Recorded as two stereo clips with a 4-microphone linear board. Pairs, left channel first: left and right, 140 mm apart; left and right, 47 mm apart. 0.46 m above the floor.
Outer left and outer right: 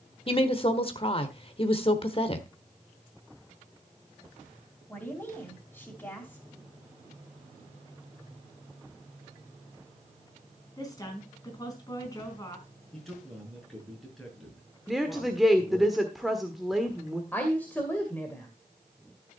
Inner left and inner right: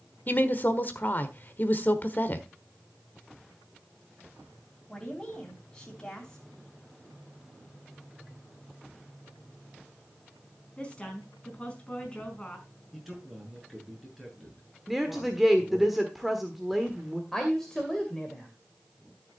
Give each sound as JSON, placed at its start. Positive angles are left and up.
{"t": 0.3, "sound": "a woman speaking", "side_deg": 40, "distance_m": 1.4}
{"t": 4.9, "sound": "a woman speaking", "side_deg": 15, "distance_m": 3.0}
{"t": 10.8, "sound": "a woman speaking", "side_deg": 25, "distance_m": 4.5}
{"t": 12.9, "sound": "a man speaking", "side_deg": 0, "distance_m": 6.5}
{"t": 14.9, "sound": "a woman speaking", "side_deg": 0, "distance_m": 1.5}
{"t": 17.3, "sound": "a woman speaking", "side_deg": 10, "distance_m": 2.0}